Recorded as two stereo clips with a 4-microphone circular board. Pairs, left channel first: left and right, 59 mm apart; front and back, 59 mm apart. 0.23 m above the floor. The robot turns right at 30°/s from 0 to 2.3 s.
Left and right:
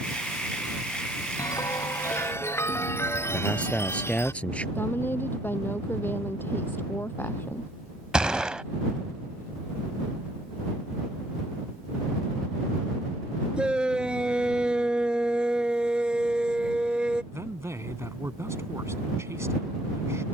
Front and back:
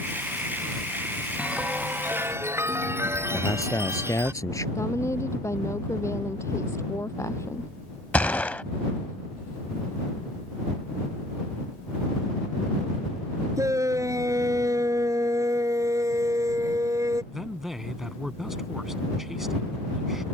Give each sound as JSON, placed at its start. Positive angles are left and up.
{"t": 1.4, "sound": "a chime", "azimuth_deg": 105}
{"t": 3.3, "sound": "a man speaking", "azimuth_deg": 20}
{"t": 4.8, "sound": "a woman speaking", "azimuth_deg": 35}
{"t": 8.1, "sound": "a gunshot", "azimuth_deg": -30}
{"t": 13.6, "sound": "a shout", "azimuth_deg": -165}
{"t": 17.3, "sound": "a man speaking", "azimuth_deg": -95}